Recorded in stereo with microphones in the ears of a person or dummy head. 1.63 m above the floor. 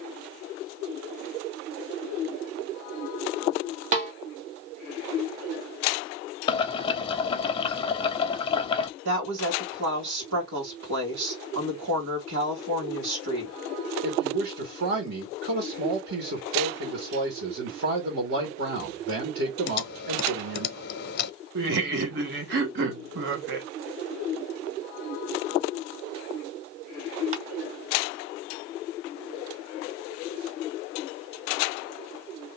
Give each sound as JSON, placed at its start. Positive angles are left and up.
{"t": 3.9, "sound": "a snare drum", "side_deg": -40, "distance_m": 1.3}
{"t": 6.5, "sound": "boiling", "side_deg": 30, "distance_m": 0.7}
{"t": 9.1, "sound": "a woman speaking", "side_deg": -75, "distance_m": 1.6}
{"t": 14.0, "sound": "a man speaking", "side_deg": -60, "distance_m": 1.5}
{"t": 19.7, "sound": "typing on a keyboard", "side_deg": 60, "distance_m": 0.7}
{"t": 21.6, "sound": "laughter", "side_deg": -55, "distance_m": 0.9}
{"t": 27.3, "sound": "crushing", "side_deg": -30, "distance_m": 1.8}